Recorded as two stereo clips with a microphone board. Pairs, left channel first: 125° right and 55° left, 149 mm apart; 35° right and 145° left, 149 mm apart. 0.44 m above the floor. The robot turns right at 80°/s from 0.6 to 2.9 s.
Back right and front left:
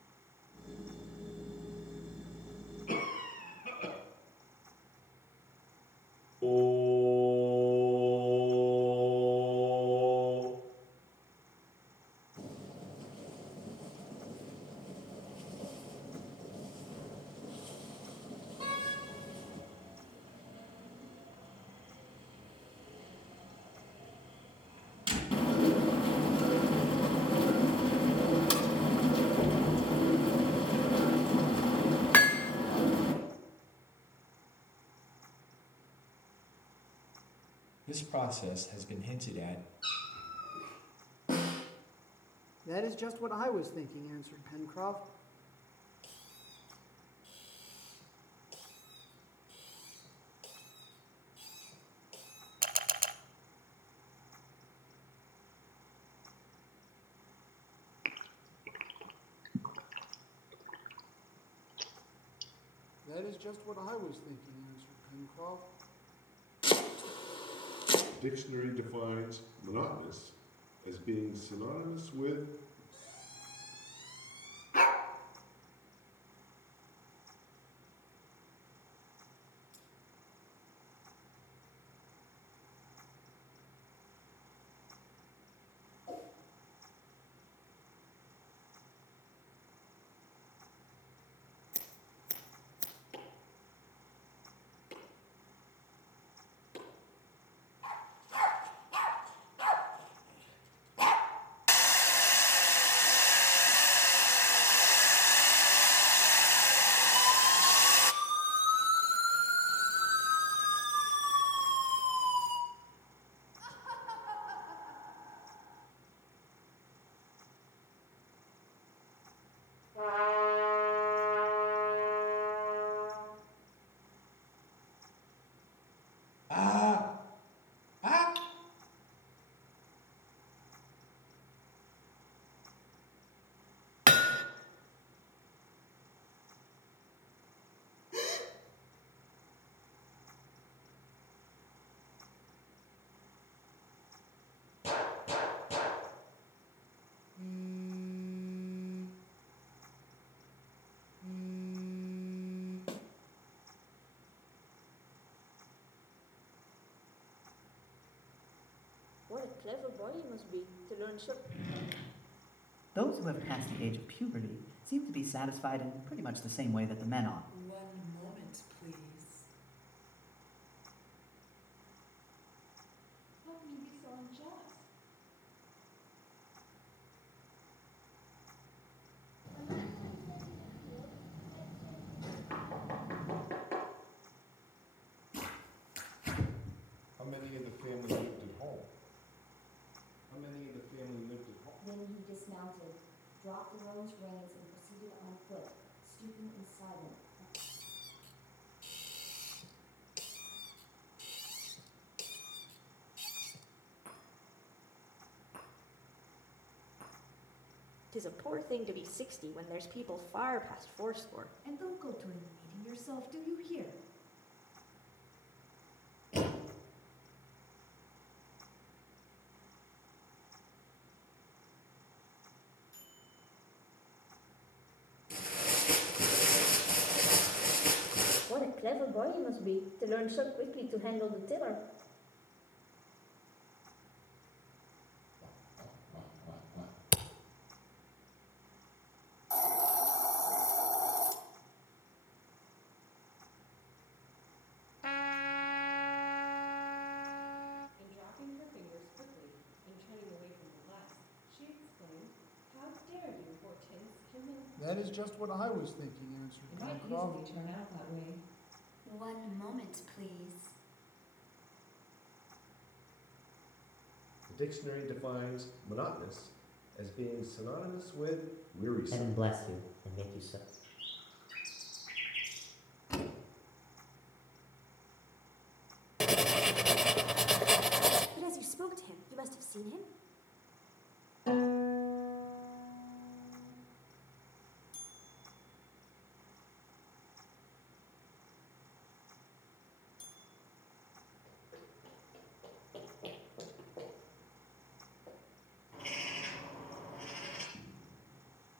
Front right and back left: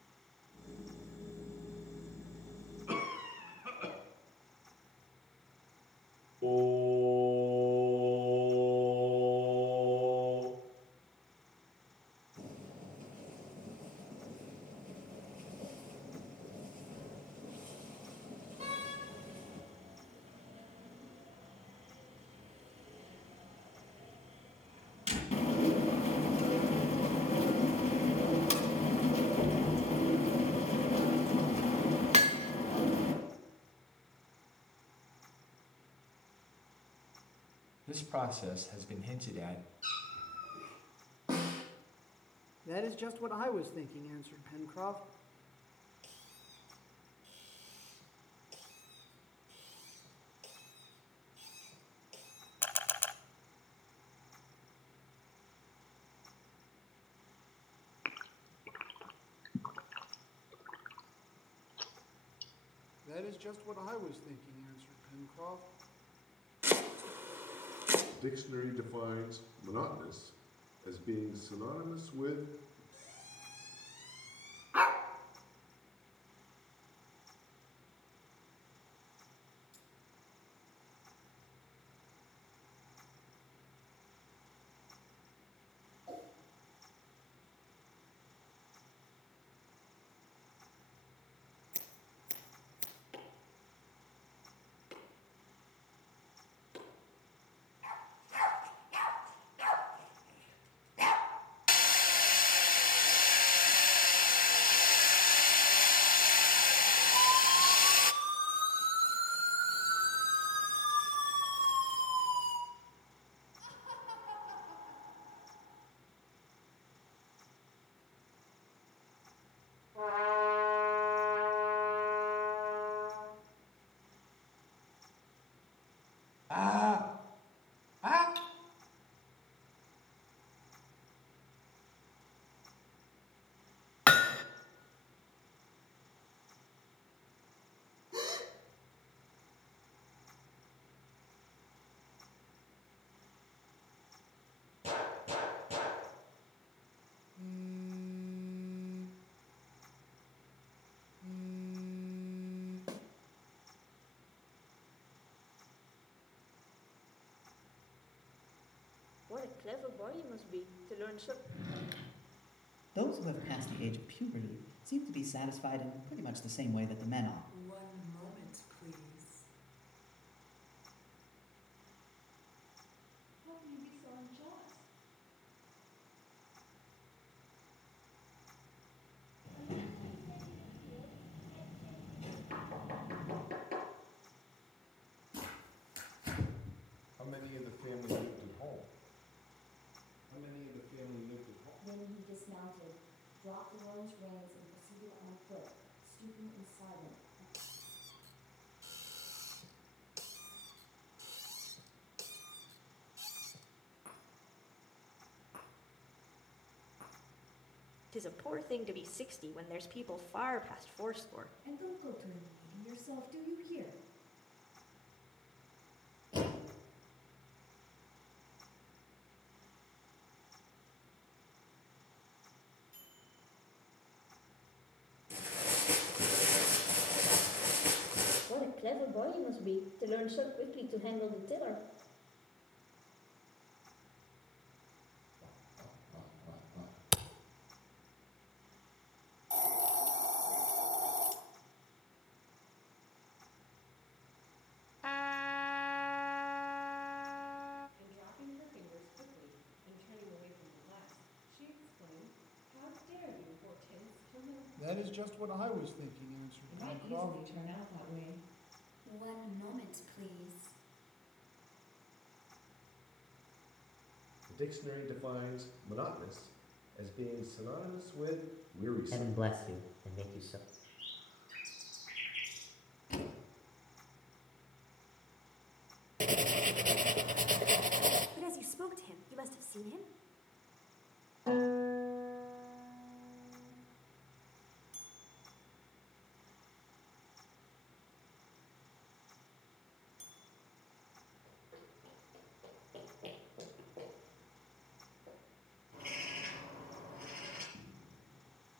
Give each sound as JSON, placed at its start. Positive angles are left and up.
{"t": 2.9, "sound": "a cough", "azimuth_deg": -145, "distance_m": 5.0}
{"t": 6.4, "sound": "singing", "azimuth_deg": 155, "distance_m": 6.5}
{"t": 12.4, "sound": "boiling", "azimuth_deg": 175, "distance_m": 9.0}
{"t": 18.6, "sound": "a door slam", "azimuth_deg": 110, "distance_m": 3.0}
{"t": 25.3, "sound": "dishes clattering", "azimuth_deg": -75, "distance_m": 2.5}
{"t": 32.1, "sound": "hammering", "azimuth_deg": 160, "distance_m": 1.5}
{"t": 37.9, "sound": "a man speaking", "azimuth_deg": -135, "distance_m": 1.8}
{"t": 39.8, "sound": "a cat meowing", "azimuth_deg": 180, "distance_m": 5.5}
{"t": 41.3, "sound": "a snare drum", "azimuth_deg": -150, "distance_m": 7.0}
{"t": 42.6, "sound": "a man speaking", "azimuth_deg": -90, "distance_m": 0.9}
{"t": 46.0, "sound": "a squeak", "azimuth_deg": -175, "distance_m": 2.0}
{"t": 52.6, "sound": "a camera shutter", "azimuth_deg": 40, "distance_m": 0.5}
{"t": 58.0, "sound": "a gasp", "azimuth_deg": 45, "distance_m": 0.6}
{"t": 63.0, "sound": "a man speaking", "azimuth_deg": -125, "distance_m": 1.3}
{"t": 66.6, "sound": "chopping", "azimuth_deg": -150, "distance_m": 0.9}
{"t": 68.1, "sound": "a man speaking", "azimuth_deg": 90, "distance_m": 3.0}
{"t": 72.9, "sound": "a squeak", "azimuth_deg": 180, "distance_m": 4.0}
{"t": 74.7, "sound": "a dog barking", "azimuth_deg": -135, "distance_m": 1.7}
{"t": 79.7, "sound": "cutlery clinking", "azimuth_deg": -160, "distance_m": 9.5}
{"t": 86.1, "sound": "a whoosh", "azimuth_deg": -155, "distance_m": 9.0}
{"t": 91.7, "sound": "scissors", "azimuth_deg": 125, "distance_m": 3.0}
{"t": 93.1, "sound": "chopping", "azimuth_deg": -130, "distance_m": 4.5}
{"t": 97.8, "sound": "a dog barking", "azimuth_deg": -70, "distance_m": 2.5}
{"t": 101.7, "sound": "hammering", "azimuth_deg": -50, "distance_m": 0.5}
{"t": 107.1, "sound": "a siren", "azimuth_deg": -170, "distance_m": 7.0}
{"t": 113.6, "sound": "laughter", "azimuth_deg": 125, "distance_m": 3.0}
{"t": 120.0, "sound": "a trumpet", "azimuth_deg": -150, "distance_m": 7.5}
{"t": 126.5, "sound": "a scream", "azimuth_deg": -135, "distance_m": 2.5}
{"t": 128.3, "sound": "cutlery clinking", "azimuth_deg": -100, "distance_m": 2.0}
{"t": 134.1, "sound": "hammering", "azimuth_deg": 45, "distance_m": 1.1}
{"t": 138.1, "sound": "a gasp", "azimuth_deg": -155, "distance_m": 1.6}
{"t": 144.8, "sound": "a gunshot", "azimuth_deg": -170, "distance_m": 7.0}
{"t": 147.3, "sound": "a phone buzzing", "azimuth_deg": 160, "distance_m": 8.5}
{"t": 152.9, "sound": "a snare drum", "azimuth_deg": -160, "distance_m": 1.0}
{"t": 159.3, "sound": "a woman speaking", "azimuth_deg": 65, "distance_m": 1.4}
{"t": 161.4, "sound": "a drawer", "azimuth_deg": -150, "distance_m": 2.0}
{"t": 162.9, "sound": "a man speaking", "azimuth_deg": -50, "distance_m": 2.0}
{"t": 167.5, "sound": "a woman speaking", "azimuth_deg": -110, "distance_m": 4.5}
{"t": 173.4, "sound": "a woman speaking", "azimuth_deg": 180, "distance_m": 9.5}
{"t": 179.4, "sound": "a child speaking", "azimuth_deg": -65, "distance_m": 1.5}
{"t": 182.5, "sound": "knocking", "azimuth_deg": 160, "distance_m": 5.0}
{"t": 185.3, "sound": "tearing paper", "azimuth_deg": -155, "distance_m": 7.0}
{"t": 187.2, "sound": "a man speaking", "azimuth_deg": 15, "distance_m": 2.0}
{"t": 190.3, "sound": "a man speaking", "azimuth_deg": -175, "distance_m": 8.5}
{"t": 191.8, "sound": "a woman speaking", "azimuth_deg": -170, "distance_m": 6.5}
{"t": 197.5, "sound": "a squeak", "azimuth_deg": -145, "distance_m": 0.8}
{"t": 204.1, "sound": "a chime", "azimuth_deg": -165, "distance_m": 8.5}
{"t": 208.1, "sound": "a woman speaking", "azimuth_deg": 50, "distance_m": 1.0}
{"t": 211.6, "sound": "a woman speaking", "azimuth_deg": 150, "distance_m": 3.5}
{"t": 216.3, "sound": "a door slam", "azimuth_deg": -155, "distance_m": 6.5}
{"t": 222.9, "sound": "a microwave", "azimuth_deg": 170, "distance_m": 4.5}
{"t": 225.3, "sound": "tearing paper", "azimuth_deg": -140, "distance_m": 3.5}
{"t": 228.5, "sound": "a woman speaking", "azimuth_deg": -60, "distance_m": 1.7}
{"t": 235.4, "sound": "laughter", "azimuth_deg": -150, "distance_m": 8.0}
{"t": 237.1, "sound": "a camera shutter", "azimuth_deg": -125, "distance_m": 0.5}
{"t": 239.5, "sound": "a hiss", "azimuth_deg": 170, "distance_m": 1.7}
{"t": 245.0, "sound": "a trumpet", "azimuth_deg": -115, "distance_m": 0.6}
{"t": 248.0, "sound": "a woman speaking", "azimuth_deg": -175, "distance_m": 8.5}
{"t": 254.8, "sound": "a man speaking", "azimuth_deg": 180, "distance_m": 1.4}
{"t": 256.7, "sound": "a woman speaking", "azimuth_deg": -175, "distance_m": 6.0}
{"t": 259.1, "sound": "a woman speaking", "azimuth_deg": 150, "distance_m": 3.5}
{"t": 264.5, "sound": "a man speaking", "azimuth_deg": -170, "distance_m": 1.9}
{"t": 269.1, "sound": "a man speaking", "azimuth_deg": -115, "distance_m": 1.7}
{"t": 270.7, "sound": "a bird", "azimuth_deg": 175, "distance_m": 9.0}
{"t": 273.1, "sound": "a door slam", "azimuth_deg": -60, "distance_m": 2.5}
{"t": 276.2, "sound": "writing", "azimuth_deg": 140, "distance_m": 0.7}
{"t": 278.4, "sound": "a woman speaking", "azimuth_deg": 85, "distance_m": 1.2}
{"t": 281.5, "sound": "a guitar", "azimuth_deg": -145, "distance_m": 6.0}
{"t": 284.9, "sound": "a bell", "azimuth_deg": 175, "distance_m": 3.5}
{"t": 291.4, "sound": "running footsteps", "azimuth_deg": -160, "distance_m": 7.5}
{"t": 295.9, "sound": "a bird", "azimuth_deg": 155, "distance_m": 7.5}
{"t": 297.7, "sound": "footsteps", "azimuth_deg": 155, "distance_m": 5.5}